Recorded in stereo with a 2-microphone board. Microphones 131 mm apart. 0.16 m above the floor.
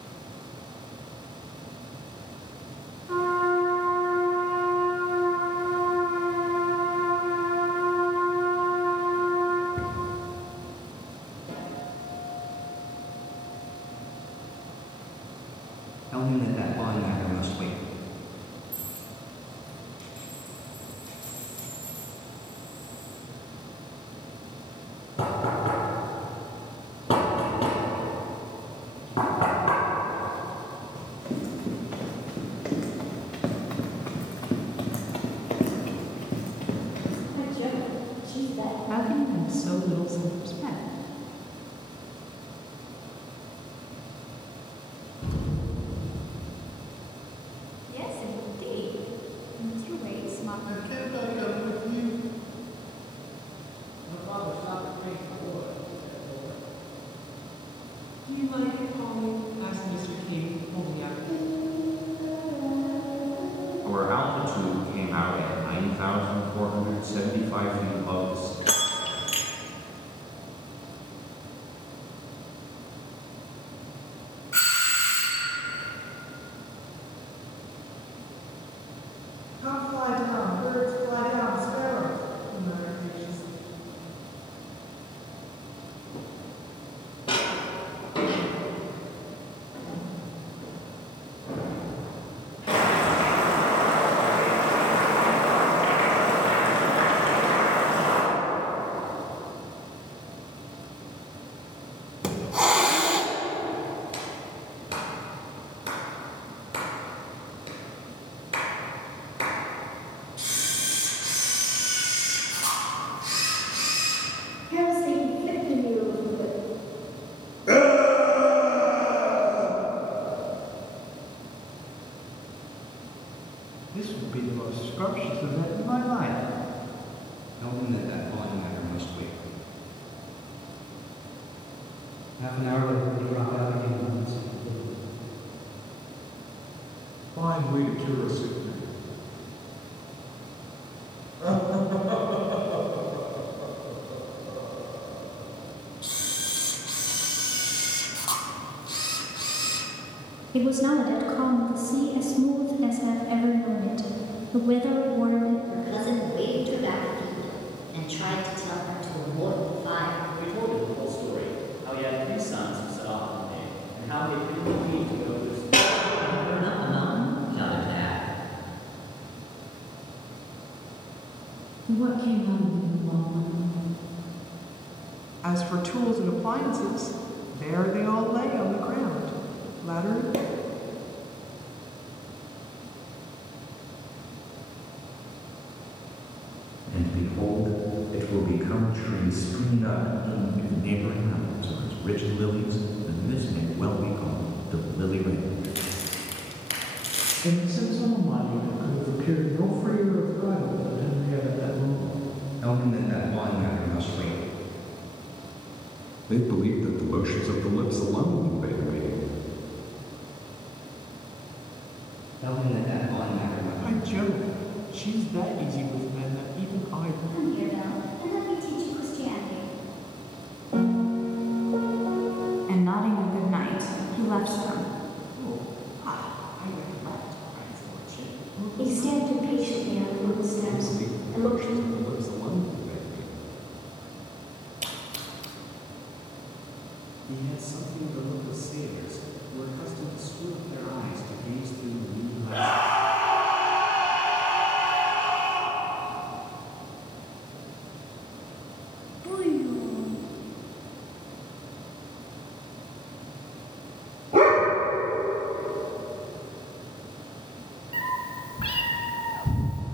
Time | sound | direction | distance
3.1 | a trumpet | 15° right (ahead or behind) | 2.0 m
9.8 | a cupboard door | 20° left (ahead or behind) | 1.5 m
11.5 | a guitar | 45° right (ahead or behind) | 2.5 m
16.1 | a man speaking | 20° left (ahead or behind) | 1.6 m
18.7 | a dropped coin | 40° right (ahead or behind) | 3 m
25.2 | knocking | 50° left (ahead or behind) | 2 m
30.9 | running footsteps | 20° right (ahead or behind) | 3 m
37.3 | a woman speaking | 30° left (ahead or behind) | 3 m
38.9 | a woman speaking | 5° left (ahead or behind) | 1.2 m
45.2 | an explosion | 50° left (ahead or behind) | 1.0 m
47.9 | a woman speaking | 20° left (ahead or behind) | 1.1 m
50.7 | a man speaking | 40° left (ahead or behind) | 2 m
54.1 | a man speaking | 50° left (ahead or behind) | 1.7 m
58.3 | a woman speaking | 40° left (ahead or behind) | 1.4 m
61.2 | singing | 60° left (ahead or behind) | 3 m
63.9 | a man speaking | 20° right (ahead or behind) | 1.2 m
68.6 | a bell | 60° left (ahead or behind) | 0.7 m
74.5 | a doorbell | 20° left (ahead or behind) | 1.8 m
79.6 | a woman speaking | 45° right (ahead or behind) | 1.7 m
86.1 | footsteps | 50° left (ahead or behind) | 1.2 m
92.7 | boiling | 40° left (ahead or behind) | 2.5 m
102.2 | a hiss | 5° right (ahead or behind) | 0.7 m
104.1 | a clap | 45° right (ahead or behind) | 2.5 m
110.4 | a camera shutter | 30° right (ahead or behind) | 3 m
114.7 | a woman speaking | 60° left (ahead or behind) | 2.5 m
117.7 | a shout | 35° left (ahead or behind) | 3 m
123.9 | a man speaking | 10° left (ahead or behind) | 1.2 m
127.6 | a man speaking | 45° right (ahead or behind) | 1.4 m
132.4 | a man speaking | 60° left (ahead or behind) | 2.5 m
137.4 | a woman speaking | 25° right (ahead or behind) | 1.6 m
141.4 | laughter | 25° right (ahead or behind) | 1.7 m
146.0 | a camera shutter | 35° left (ahead or behind) | 0.8 m
150.5 | a woman speaking | 35° right (ahead or behind) | 1.2 m
155.7 | a woman speaking | 50° left (ahead or behind) | 2.5 m
160.3 | a man speaking | 25° right (ahead or behind) | 2.5 m
164.7 | footsteps | 90° left | 3.5 m
166.2 | a man speaking | 40° left (ahead or behind) | 2.5 m
171.9 | a woman speaking | 30° right (ahead or behind) | 1.6 m
175.4 | a woman speaking | 5° left (ahead or behind) | 1.0 m
180.3 | a pop | 80° right | 1.1 m
186.9 | a man speaking | 25° left (ahead or behind) | 2 m
190.6 | a man speaking | 15° left (ahead or behind) | 1.5 m
195.6 | a crack | 55° left (ahead or behind) | 1.3 m
197.4 | a woman speaking | 15° right (ahead or behind) | 1.7 m
202.6 | a man speaking | centre (ahead or behind) | 2 m
206.3 | a man speaking | 10° left (ahead or behind) | 1.4 m
212.4 | a man speaking | 60° left (ahead or behind) | 3 m
213.8 | a woman speaking | 5° right (ahead or behind) | 1.1 m
217.3 | a woman speaking | 50° left (ahead or behind) | 2.5 m
220.7 | a piano | 45° right (ahead or behind) | 1.8 m
222.7 | a woman speaking | 10° left (ahead or behind) | 1.1 m
225.4 | a woman speaking | 25° right (ahead or behind) | 1.4 m
228.8 | a woman speaking | 5° right (ahead or behind) | 3.5 m
230.7 | a man speaking | 10° left (ahead or behind) | 1.2 m
234.8 | a splash | 70° right (ahead or behind) | 1.4 m
237.3 | a man speaking | 25° right (ahead or behind) | 1.4 m
242.5 | a scream | 15° left (ahead or behind) | 2.5 m
249.2 | a child speaking | 20° left (ahead or behind) | 0.6 m
254.3 | a dog barking | 60° right (ahead or behind) | 2.5 m
257.9 | a cat meowing | 50° left (ahead or behind) | 0.6 m